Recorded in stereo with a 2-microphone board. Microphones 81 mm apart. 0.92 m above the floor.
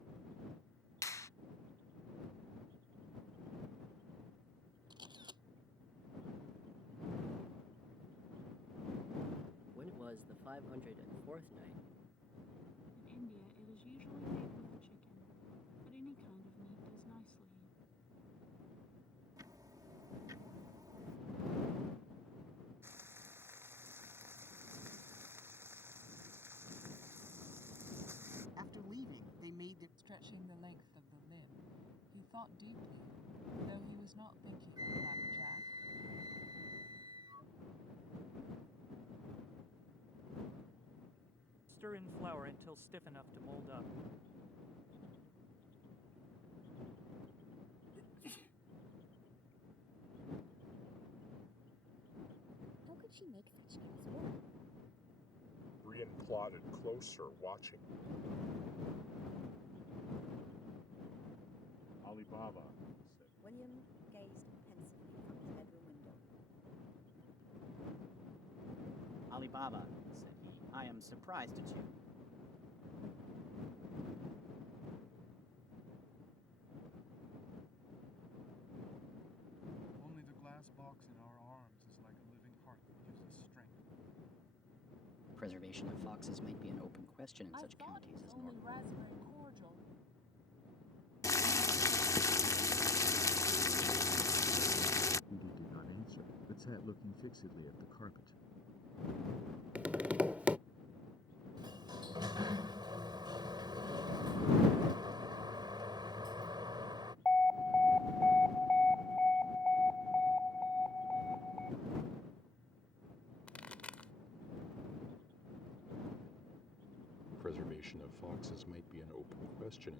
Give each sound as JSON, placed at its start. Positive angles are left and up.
{"t": 1.0, "sound": "a finger snap", "side_deg": 40}
{"t": 4.9, "sound": "a camera shutter", "side_deg": -65}
{"t": 9.8, "sound": "a man speaking", "side_deg": -20}
{"t": 13.0, "sound": "a woman speaking", "side_deg": 15}
{"t": 19.4, "sound": "ticking", "side_deg": -45}
{"t": 22.8, "sound": "frying", "side_deg": -30}
{"t": 28.6, "sound": "a woman speaking", "side_deg": -55}
{"t": 30.0, "sound": "a woman speaking", "side_deg": -70}
{"t": 34.8, "sound": "a flute", "side_deg": -60}
{"t": 41.7, "sound": "a man speaking", "side_deg": -30}
{"t": 48.0, "sound": "a sneeze", "side_deg": 25}
{"t": 52.9, "sound": "a woman speaking", "side_deg": -75}
{"t": 55.8, "sound": "a man speaking", "side_deg": 45}
{"t": 62.0, "sound": "a man speaking", "side_deg": 55}
{"t": 63.4, "sound": "a woman speaking", "side_deg": 25}
{"t": 69.3, "sound": "a man speaking", "side_deg": -45}
{"t": 80.0, "sound": "a man speaking", "side_deg": 15}
{"t": 85.3, "sound": "a man speaking", "side_deg": 5}
{"t": 87.5, "sound": "a woman speaking", "side_deg": -85}
{"t": 91.2, "sound": "boiling", "side_deg": 40}
{"t": 95.3, "sound": "a man speaking", "side_deg": 65}
{"t": 99.8, "sound": "tapping", "side_deg": -20}
{"t": 101.6, "sound": "a sliding door", "side_deg": -65}
{"t": 107.2, "sound": "an alarm", "side_deg": 15}
{"t": 113.5, "sound": "a pop", "side_deg": 15}
{"t": 117.3, "sound": "a man speaking", "side_deg": 0}